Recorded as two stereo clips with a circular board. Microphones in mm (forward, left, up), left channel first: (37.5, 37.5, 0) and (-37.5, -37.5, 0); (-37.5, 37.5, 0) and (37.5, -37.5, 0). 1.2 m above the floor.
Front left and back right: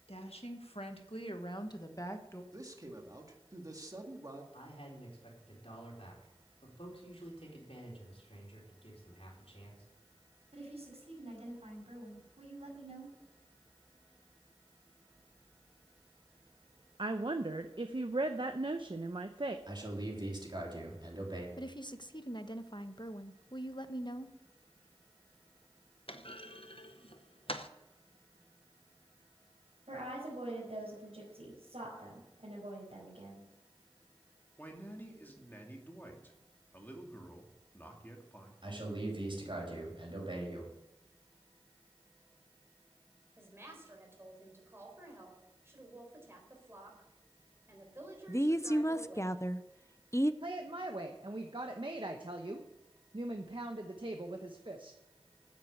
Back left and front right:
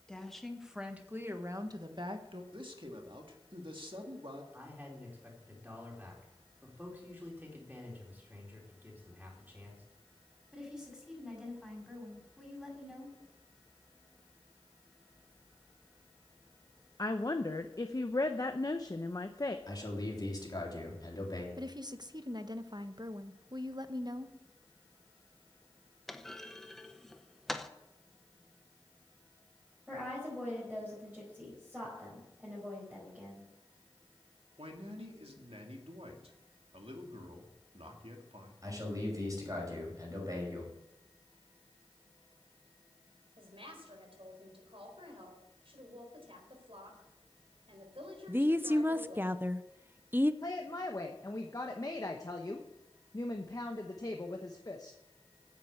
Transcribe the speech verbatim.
Dashing frantically around to the back door. This came about through the sudden run. I hadn't expected a dollar back, but folks usually take advantage of a stranger who gives them half a chance. But if you succeed in identifying Berwin, will you let me know? I wondered if you read that notion in my face. I shall leave these to guard you, and obey. But if you succeed in identifying Berwin, will you let me know? Her eyes avoided those of the gypsy, sought them, and avoided them again. Why, Nanny is Nanny Dwight, a little girl, not yet five. I shall leave these to guard you, and obey you. His master had told him to call for help should a wolf attack the flock, and the villagers... These you must gather. Eat... Play it my way, and we've got it made, I tell you. Newman pounded the table with his fist.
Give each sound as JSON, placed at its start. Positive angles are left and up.
{"t": 0.1, "sound": "a woman speaking", "azimuth_deg": 55, "distance_m": 1.9}
{"t": 2.5, "sound": "a man speaking", "azimuth_deg": -80, "distance_m": 2.0}
{"t": 4.5, "sound": "a man speaking", "azimuth_deg": 25, "distance_m": 4.0}
{"t": 10.5, "sound": "a woman speaking", "azimuth_deg": -130, "distance_m": 6.5}
{"t": 17.0, "sound": "a woman speaking", "azimuth_deg": -170, "distance_m": 0.7}
{"t": 19.7, "sound": "a man speaking", "azimuth_deg": -175, "distance_m": 3.5}
{"t": 21.6, "sound": "a woman speaking", "azimuth_deg": 5, "distance_m": 0.8}
{"t": 26.1, "sound": "a clunk", "azimuth_deg": 50, "distance_m": 0.8}
{"t": 29.9, "sound": "a woman speaking", "azimuth_deg": -120, "distance_m": 4.5}
{"t": 34.6, "sound": "a man speaking", "azimuth_deg": -25, "distance_m": 2.0}
{"t": 38.6, "sound": "a man speaking", "azimuth_deg": -100, "distance_m": 5.0}
{"t": 43.4, "sound": "a woman speaking", "azimuth_deg": -70, "distance_m": 4.0}
{"t": 48.3, "sound": "a woman speaking", "azimuth_deg": 10, "distance_m": 0.6}
{"t": 50.4, "sound": "a woman speaking", "azimuth_deg": -170, "distance_m": 1.0}